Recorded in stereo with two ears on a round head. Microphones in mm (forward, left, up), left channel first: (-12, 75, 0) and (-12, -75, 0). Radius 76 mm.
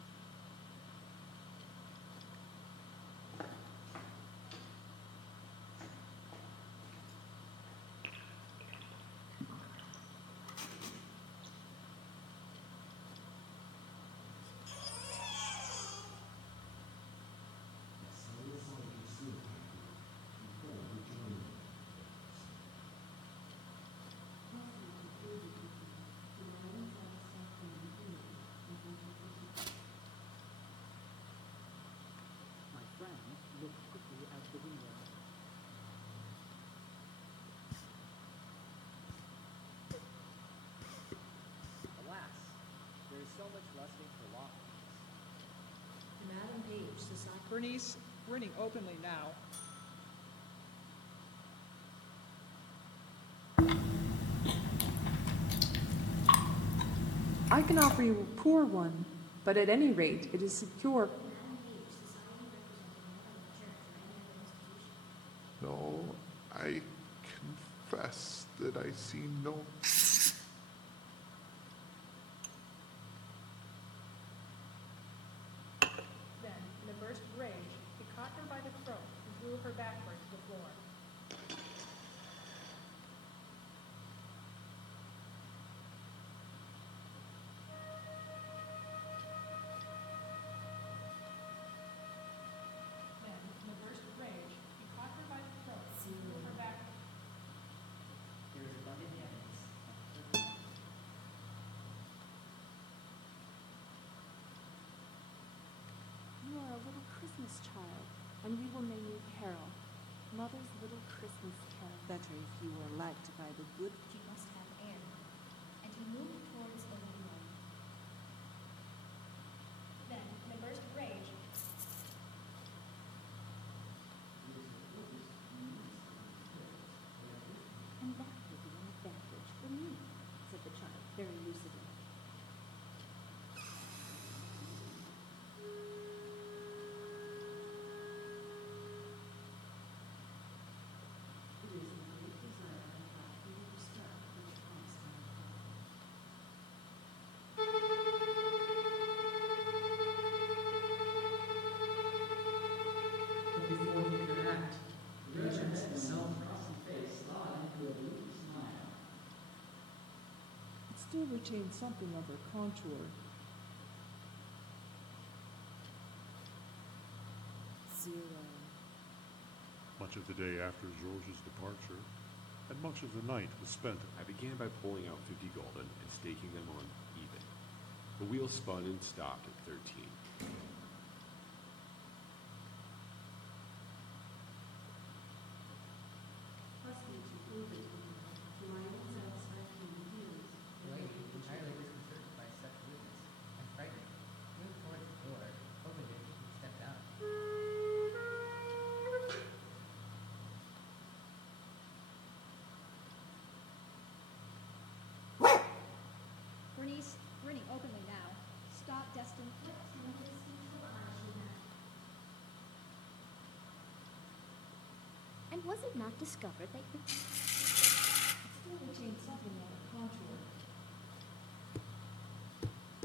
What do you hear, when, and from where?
3.3 s footsteps: 10° left (ahead or behind), 6.5 m; by 7.8 s centre (ahead or behind), 9.5 m
8.0 s a gasp: 30° right (ahead or behind), 3.5 m
10.5 s tape being pulled: 30° left (ahead or behind), 4.5 m
14.4 s a baby crying: 35° left (ahead or behind), 4.5 m
18.0 s a man speaking: 5° right (ahead or behind), 5.5 m
24.5 s a woman speaking: 60° right (ahead or behind), 6 m
29.6 s tearing paper: 25° right (ahead or behind), 1.2 m
32.7 s a man speaking: 10° right (ahead or behind), 1.0 m
37.7 s a pop: 45° left (ahead or behind), 1.1 m
42.0 s a man speaking: 15° right (ahead or behind), 0.8 m
46.2 s a woman speaking: 60° right (ahead or behind), 1.8 m
47.5 s a woman speaking: 40° left (ahead or behind), 0.8 m
49.5 s a buzzer: centre (ahead or behind), 6 m
53.6 s chewing: 80° left, 1.1 m
57.5 s a woman speaking: 20° right (ahead or behind), 1.0 m
61.2 s a woman speaking: 50° right (ahead or behind), 7 m
65.6 s a man speaking: centre (ahead or behind), 0.9 m
69.8 s writing: 50° right (ahead or behind), 0.9 m
72.4 s dishes clattering: 55° right (ahead or behind), 0.7 m
76.4 s a woman speaking: 20° left (ahead or behind), 2.0 m
81.3 s a dropped coin: 45° right (ahead or behind), 5 m
87.7 s a flute: 35° left (ahead or behind), 3.5 m
93.2 s a woman speaking: 35° right (ahead or behind), 4.5 m
95.9 s a woman speaking: 75° right (ahead or behind), 4 m
98.5 s a man speaking: 10° left (ahead or behind), 9.5 m
100.3 s a guitar: 15° right (ahead or behind), 0.8 m
106.4 s a woman speaking: centre (ahead or behind), 0.9 m
112.1 s a woman speaking: 20° right (ahead or behind), 0.7 m
114.1 s a woman speaking: 40° left (ahead or behind), 4 m
120.1 s a woman speaking: 45° left (ahead or behind), 4 m
121.5 s keys jangling: 35° left (ahead or behind), 0.8 m
124.4 s a man speaking: 80° right, 8.5 m
128.0 s a woman speaking: 10° left (ahead or behind), 1.4 m
133.6 s a cupboard door: 60° right (ahead or behind), 4 m
135.5 s a flute: 45° right (ahead or behind), 7.5 m
141.6 s a woman speaking: 25° right (ahead or behind), 4.5 m
147.6 s a violin: 55° left (ahead or behind), 2 m
153.6 s a woman speaking: 75° right (ahead or behind), 7 m
155.2 s a man speaking: 75° right (ahead or behind), 8 m
160.9 s a woman speaking: 35° right (ahead or behind), 0.9 m
167.9 s a woman speaking: 20° right (ahead or behind), 1.0 m
170.0 s a man speaking: 15° right (ahead or behind), 0.7 m
174.2 s a man speaking: 10° left (ahead or behind), 0.9 m
180.2 s a door slam: 85° right, 8.5 m
186.8 s a woman speaking: 70° right (ahead or behind), 8 m
190.8 s a man speaking: 15° right (ahead or behind), 2.5 m
197.2 s a flute: 15° right (ahead or behind), 2.5 m
199.3 s a snare drum: 65° right (ahead or behind), 0.6 m
205.4 s a dog barking: 25° left (ahead or behind), 0.6 m
206.8 s a woman speaking: 35° left (ahead or behind), 0.9 m
209.6 s a woman speaking: 80° right, 5.5 m
215.5 s a woman speaking: centre (ahead or behind), 0.8 m
217.1 s frying: 35° left (ahead or behind), 1.2 m
218.4 s a woman speaking: 5° left (ahead or behind), 9 m
221.8 s a thud: 15° left (ahead or behind), 0.5 m